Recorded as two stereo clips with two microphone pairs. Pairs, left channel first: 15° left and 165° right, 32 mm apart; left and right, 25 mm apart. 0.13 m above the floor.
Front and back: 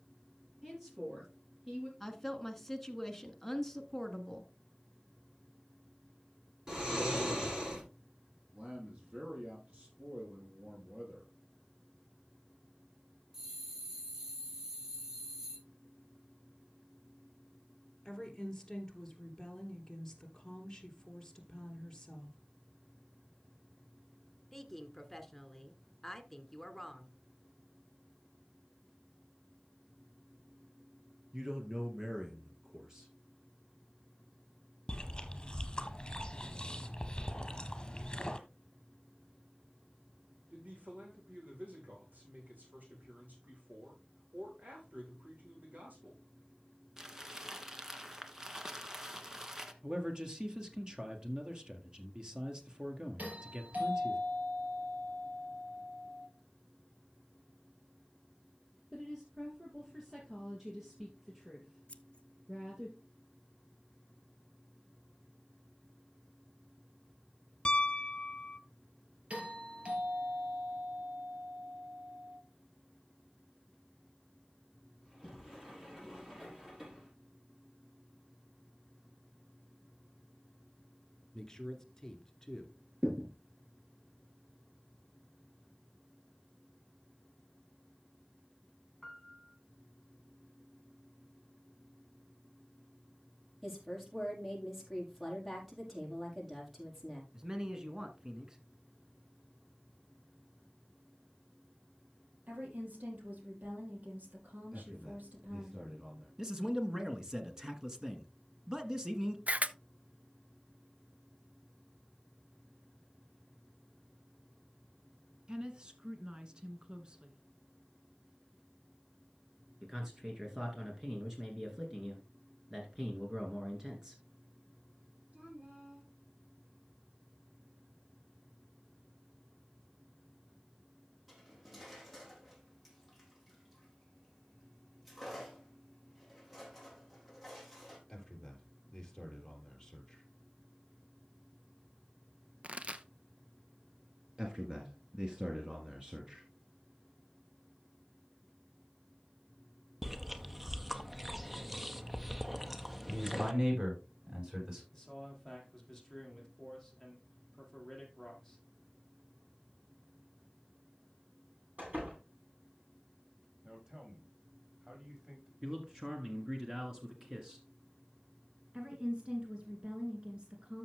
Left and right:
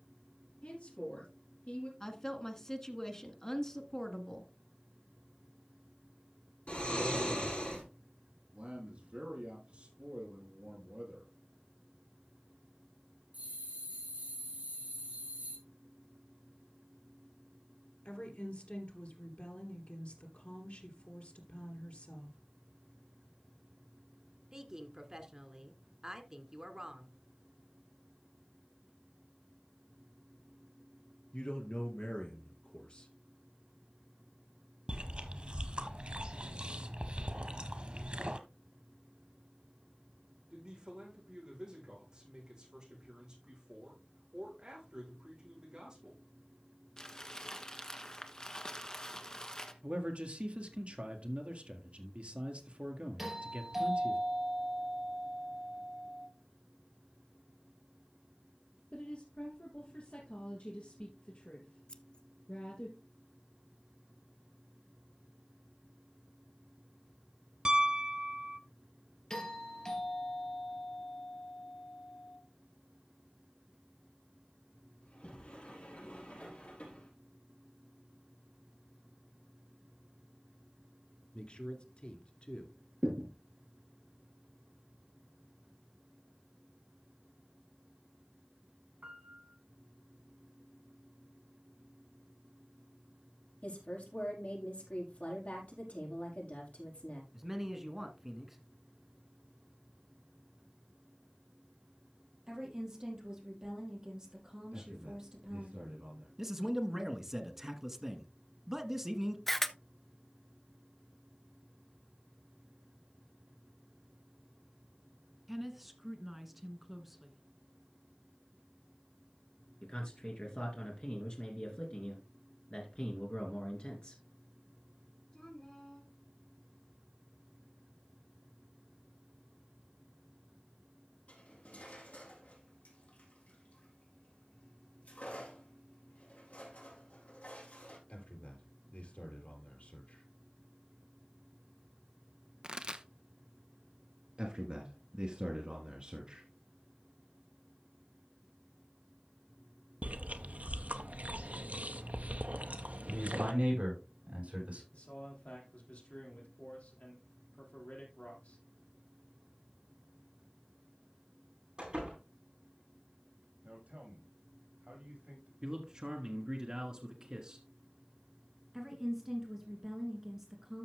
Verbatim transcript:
Henceforth, he would, I felt my situation unsupportable. Lamb is very apt to spoil in warm weather. Every instinct was rebelling against the calm she forced upon herself. Speaking professionally, I think you are wrong. You don't know Marion, of course. Did the philanthropy of the Visigoths make its first appearance before or after the preaching of the gospel? However, Josephus contrived another stratagem besides the foregoing to get plenty of... But it is preferable for psychology to speak the truth, rather... Make sure it's taped, too. His first word made Miss Greeb flutter back to the table like a dove to its nest. As many as you want, Phoenix. Every instinct was rebelling against the calm she forced upon her. Missus Wyndham rarely said a tactless thing, but this evening... Kenneth scrutinized him closely. You concentrate your thought on a pain which may be afflicting you. That pain will grow more intense. After that, they started on their search. After that, they started on their search. He is my neighbor, answered the... The soil, in fact, was bestrewn with porous and porphyritic rocks. Now tell me, how do you think... He looked charming and greeted Alice with a kiss. Every instinct was rebelling against the calm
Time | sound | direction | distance
0.6 | a woman speaking | 115° left | 4 m
2.0 | a woman speaking | 80° left | 1.2 m
6.7 | snoring | 125° left | 6.5 m
8.5 | a man speaking | 125° right | 4 m
13.3 | a bell | 95° right | 7 m
18.1 | a woman speaking | 90° left | 3 m
24.5 | a woman speaking | 60° right | 1.4 m
31.3 | a man speaking | 125° left | 2 m
34.9 | chewing | 50° right | 1.2 m
40.5 | a man speaking | 145° right | 6.5 m
47.0 | crumpling | 135° left | 1.2 m
49.8 | a man speaking | 110° right | 2 m
53.2 | a doorbell | 165° right | 5 m
58.9 | a woman speaking | 120° left | 2 m
61.9 | scissors | 60° left | 0.7 m
67.7 | a piano | 40° right | 0.6 m
69.3 | a doorbell | 155° left | 3.5 m
75.0 | a sliding door | 115° left | 5 m
81.3 | a man speaking | 80° left | 1.7 m
83.0 | a thud | 90° right | 5.5 m
89.0 | a piano | 75° right | 2 m
93.6 | a woman speaking | 105° left | 5 m
97.3 | a man speaking | 135° right | 1.4 m
102.5 | a woman speaking | 150° right | 5 m
104.7 | a man speaking | 90° right | 4.5 m
106.4 | a man speaking | 130° right | 1.4 m
109.5 | a camera shutter | 175° left | 0.6 m
115.5 | a woman speaking | 160° right | 1.2 m
119.8 | a man speaking | 120° left | 2.0 m
125.3 | a woman speaking | 150° left | 4.5 m
131.3 | cutlery clinking | 105° left | 3 m
138.1 | a man speaking | 90° left | 4 m
142.6 | a pop | 130° right | 0.8 m
144.4 | a man speaking | 110° right | 1.6 m
150.0 | chewing | 85° right | 0.7 m
153.1 | a man speaking | 115° right | 8 m
154.9 | a man speaking | 95° left | 3.5 m
161.8 | a door slam | 135° right | 8.5 m
163.6 | a man speaking | 100° right | 6 m
165.6 | a man speaking | 110° right | 1.7 m
168.7 | a woman speaking | 150° right | 1.9 m